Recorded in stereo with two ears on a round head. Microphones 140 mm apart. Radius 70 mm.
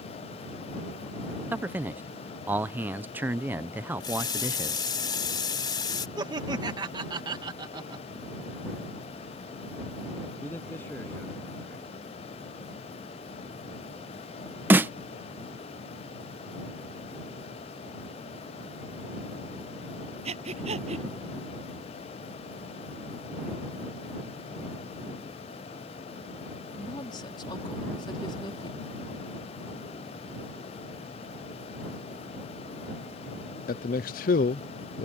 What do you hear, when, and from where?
1.5 s a man speaking: 15° right (ahead or behind)
4.0 s a running tap: 30° left (ahead or behind)
6.2 s laughter: 30° right (ahead or behind)
10.4 s a man speaking: 15° left (ahead or behind)
14.7 s a snare drum: 10° right (ahead or behind)
20.2 s breathing: 45° right (ahead or behind)
26.8 s a woman speaking: 30° left (ahead or behind)
33.7 s a man speaking: 60° left (ahead or behind)